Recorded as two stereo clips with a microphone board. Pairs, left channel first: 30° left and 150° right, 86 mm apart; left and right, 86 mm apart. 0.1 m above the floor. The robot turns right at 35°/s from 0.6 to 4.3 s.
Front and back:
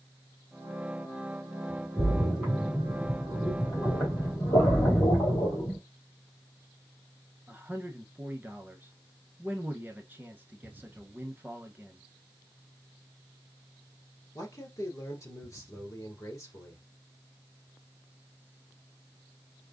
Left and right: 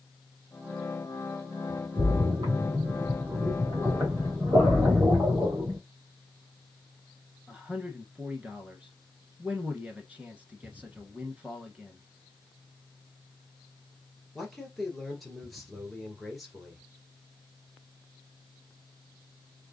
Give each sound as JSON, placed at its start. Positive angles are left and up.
{"t": 2.0, "sound": "a splash", "azimuth_deg": -95, "distance_m": 3.5}
{"t": 7.5, "sound": "a man speaking", "azimuth_deg": -130, "distance_m": 1.1}
{"t": 14.3, "sound": "a man speaking", "azimuth_deg": 0, "distance_m": 1.8}